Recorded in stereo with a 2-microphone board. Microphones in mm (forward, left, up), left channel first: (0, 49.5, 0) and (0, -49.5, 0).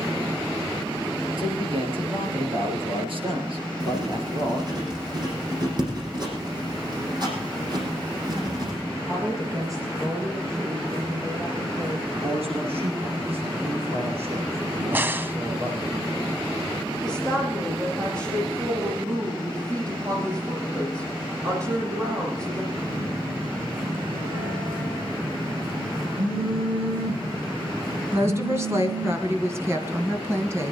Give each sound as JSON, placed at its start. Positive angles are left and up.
{"t": 1.4, "sound": "a man speaking", "side_deg": -65, "distance_m": 5.0}
{"t": 3.8, "sound": "writing", "side_deg": -45, "distance_m": 6.0}
{"t": 8.9, "sound": "a woman speaking", "side_deg": -30, "distance_m": 4.0}
{"t": 12.1, "sound": "a man speaking", "side_deg": -85, "distance_m": 9.0}
{"t": 14.9, "sound": "a crack", "side_deg": -20, "distance_m": 0.5}
{"t": 17.0, "sound": "a woman speaking", "side_deg": -35, "distance_m": 10.0}
{"t": 22.7, "sound": "a phone buzzing", "side_deg": -60, "distance_m": 5.0}
{"t": 28.1, "sound": "a woman speaking", "side_deg": -30, "distance_m": 2.0}